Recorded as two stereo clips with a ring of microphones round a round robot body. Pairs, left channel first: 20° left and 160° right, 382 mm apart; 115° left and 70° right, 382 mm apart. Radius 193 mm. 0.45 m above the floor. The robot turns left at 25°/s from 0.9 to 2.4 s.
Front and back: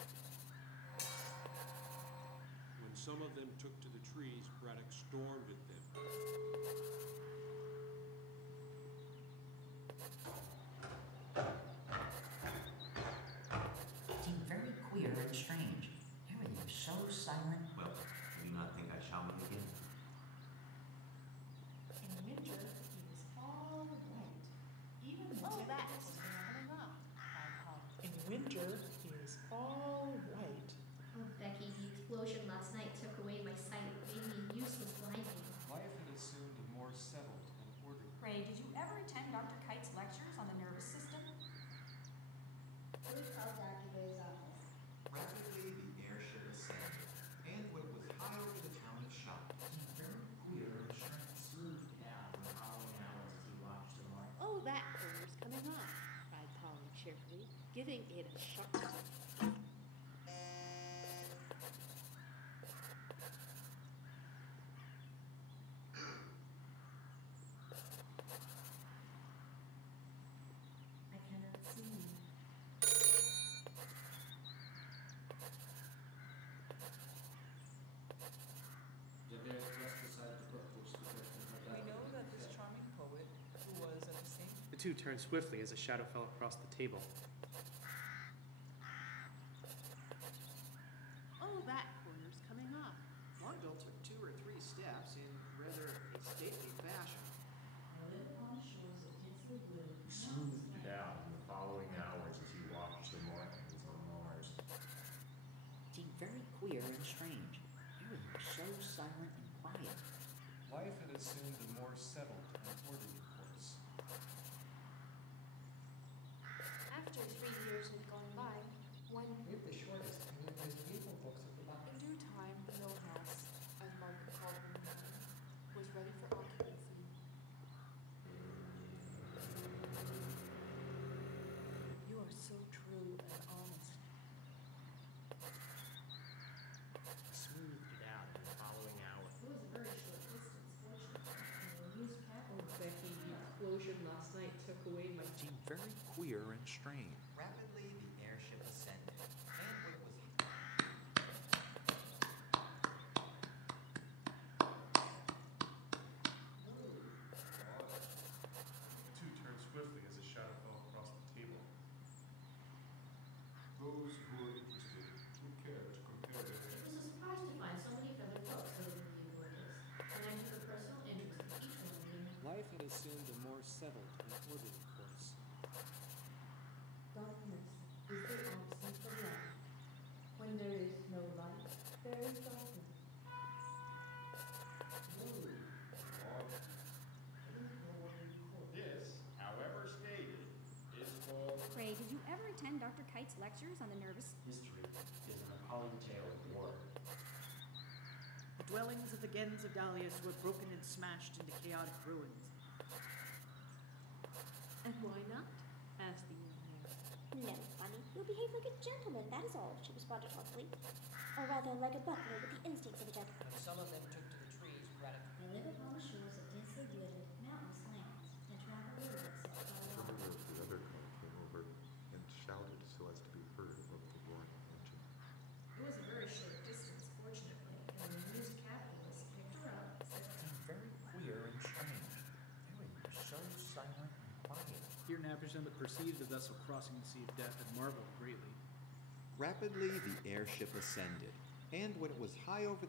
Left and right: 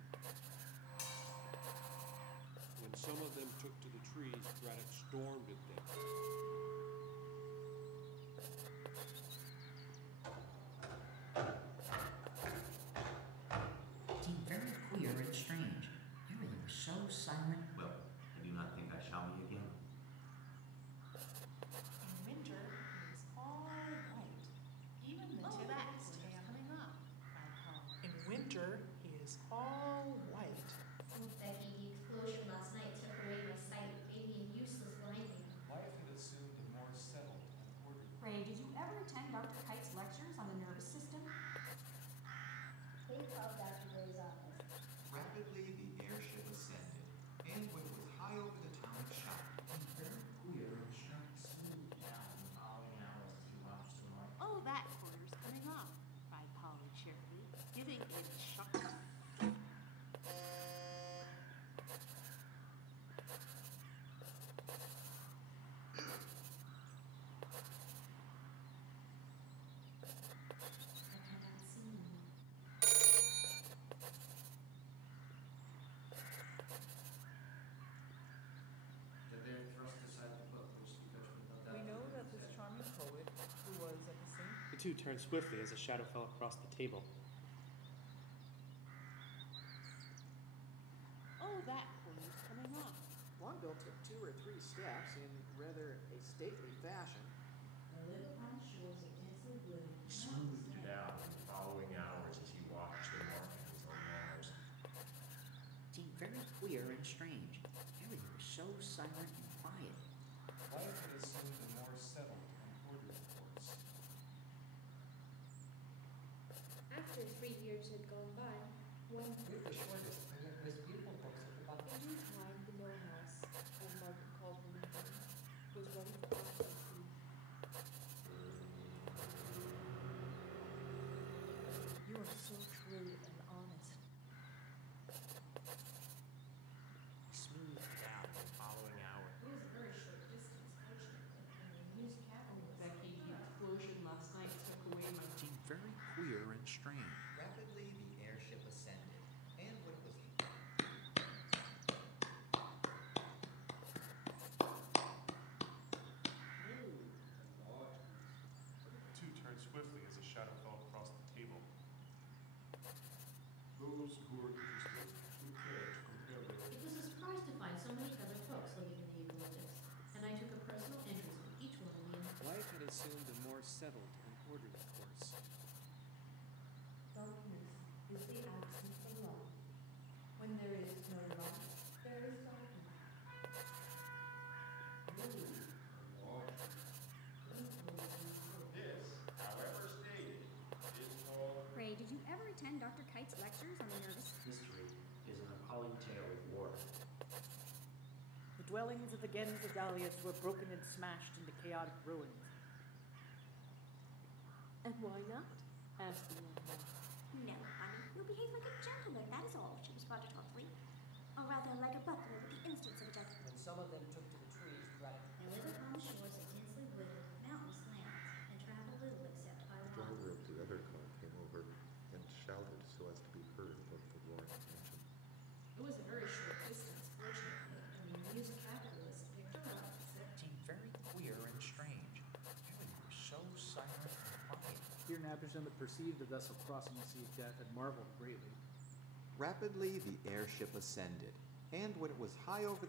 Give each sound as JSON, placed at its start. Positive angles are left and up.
{"t": 1.0, "sound": "dishes clattering", "azimuth_deg": 90, "distance_m": 3.0}
{"t": 2.8, "sound": "a man speaking", "azimuth_deg": -125, "distance_m": 1.1}
{"t": 6.0, "sound": "a clink", "azimuth_deg": -120, "distance_m": 6.5}
{"t": 10.2, "sound": "footsteps", "azimuth_deg": -100, "distance_m": 9.5}
{"t": 14.2, "sound": "a man speaking", "azimuth_deg": -130, "distance_m": 3.0}
{"t": 17.8, "sound": "a man speaking", "azimuth_deg": 165, "distance_m": 4.0}
{"t": 22.0, "sound": "a woman speaking", "azimuth_deg": -85, "distance_m": 4.0}
{"t": 25.4, "sound": "a woman speaking", "azimuth_deg": -5, "distance_m": 2.5}
{"t": 28.0, "sound": "a woman speaking", "azimuth_deg": -85, "distance_m": 1.8}
{"t": 31.1, "sound": "a woman speaking", "azimuth_deg": 115, "distance_m": 6.5}
{"t": 35.7, "sound": "a man speaking", "azimuth_deg": 110, "distance_m": 3.0}
{"t": 38.2, "sound": "a woman speaking", "azimuth_deg": 15, "distance_m": 4.0}
{"t": 43.1, "sound": "a woman speaking", "azimuth_deg": -30, "distance_m": 2.5}
{"t": 45.1, "sound": "a man speaking", "azimuth_deg": -110, "distance_m": 5.0}
{"t": 49.7, "sound": "a man speaking", "azimuth_deg": 175, "distance_m": 7.0}
{"t": 51.3, "sound": "a man speaking", "azimuth_deg": 105, "distance_m": 6.0}
{"t": 54.4, "sound": "a woman speaking", "azimuth_deg": 140, "distance_m": 1.0}
{"t": 58.7, "sound": "a toilet flushing", "azimuth_deg": -15, "distance_m": 0.6}
{"t": 60.3, "sound": "a buzzer", "azimuth_deg": 5, "distance_m": 4.5}
{"t": 65.9, "sound": "a cough", "azimuth_deg": -140, "distance_m": 5.5}
{"t": 71.1, "sound": "a woman speaking", "azimuth_deg": -90, "distance_m": 7.0}
{"t": 72.8, "sound": "a phone ringing", "azimuth_deg": -105, "distance_m": 0.5}
{"t": 79.3, "sound": "a man speaking", "azimuth_deg": 130, "distance_m": 6.0}
{"t": 81.7, "sound": "a woman speaking", "azimuth_deg": -160, "distance_m": 1.7}
{"t": 84.7, "sound": "a man speaking", "azimuth_deg": 170, "distance_m": 0.9}
{"t": 91.4, "sound": "a woman speaking", "azimuth_deg": 50, "distance_m": 1.2}
{"t": 93.4, "sound": "a man speaking", "azimuth_deg": -170, "distance_m": 1.4}
{"t": 97.9, "sound": "a woman speaking", "azimuth_deg": 175, "distance_m": 6.5}
{"t": 100.0, "sound": "a man speaking", "azimuth_deg": -75, "distance_m": 5.5}
{"t": 105.9, "sound": "a man speaking", "azimuth_deg": -105, "distance_m": 1.5}
{"t": 110.7, "sound": "a man speaking", "azimuth_deg": 115, "distance_m": 2.5}
{"t": 116.9, "sound": "a woman speaking", "azimuth_deg": 50, "distance_m": 2.0}
{"t": 119.5, "sound": "a man speaking", "azimuth_deg": -45, "distance_m": 4.0}
{"t": 121.9, "sound": "a woman speaking", "azimuth_deg": 40, "distance_m": 2.0}
{"t": 126.3, "sound": "tapping", "azimuth_deg": -120, "distance_m": 0.9}
{"t": 128.2, "sound": "a microwave", "azimuth_deg": -40, "distance_m": 1.9}
{"t": 132.1, "sound": "a woman speaking", "azimuth_deg": 25, "distance_m": 1.8}
{"t": 137.3, "sound": "a man speaking", "azimuth_deg": -25, "distance_m": 1.4}
{"t": 139.4, "sound": "a woman speaking", "azimuth_deg": -65, "distance_m": 5.0}
{"t": 142.5, "sound": "a woman speaking", "azimuth_deg": 145, "distance_m": 1.7}
{"t": 145.4, "sound": "a man speaking", "azimuth_deg": -70, "distance_m": 0.8}
{"t": 147.3, "sound": "a man speaking", "azimuth_deg": 175, "distance_m": 2.5}
{"t": 150.4, "sound": "a clap", "azimuth_deg": 180, "distance_m": 0.8}
{"t": 156.6, "sound": "a man speaking", "azimuth_deg": 0, "distance_m": 5.5}
{"t": 159.1, "sound": "a man speaking", "azimuth_deg": -100, "distance_m": 3.0}
{"t": 163.8, "sound": "a man speaking", "azimuth_deg": -120, "distance_m": 4.0}
{"t": 166.7, "sound": "a woman speaking", "azimuth_deg": -155, "distance_m": 7.5}
{"t": 172.4, "sound": "a man speaking", "azimuth_deg": -100, "distance_m": 0.8}
{"t": 177.1, "sound": "a woman speaking", "azimuth_deg": 105, "distance_m": 3.0}
{"t": 183.2, "sound": "a trumpet", "azimuth_deg": 165, "distance_m": 9.5}
{"t": 185.1, "sound": "a man speaking", "azimuth_deg": -125, "distance_m": 7.0}
{"t": 188.7, "sound": "a man speaking", "azimuth_deg": 95, "distance_m": 3.5}
{"t": 191.8, "sound": "a woman speaking", "azimuth_deg": 155, "distance_m": 0.8}
{"t": 194.4, "sound": "a man speaking", "azimuth_deg": -115, "distance_m": 6.0}
{"t": 198.6, "sound": "a man speaking", "azimuth_deg": -165, "distance_m": 1.0}
{"t": 204.8, "sound": "a woman speaking", "azimuth_deg": -140, "distance_m": 1.2}
{"t": 207.3, "sound": "a woman speaking", "azimuth_deg": 135, "distance_m": 1.4}
{"t": 213.4, "sound": "a man speaking", "azimuth_deg": 30, "distance_m": 2.5}
{"t": 215.4, "sound": "a woman speaking", "azimuth_deg": -55, "distance_m": 6.5}
{"t": 219.8, "sound": "a man speaking", "azimuth_deg": -10, "distance_m": 1.6}
{"t": 225.8, "sound": "a woman speaking", "azimuth_deg": -25, "distance_m": 6.5}
{"t": 230.4, "sound": "a man speaking", "azimuth_deg": -75, "distance_m": 2.0}
{"t": 235.1, "sound": "a man speaking", "azimuth_deg": 40, "distance_m": 0.9}
{"t": 239.4, "sound": "a man speaking", "azimuth_deg": 0, "distance_m": 0.7}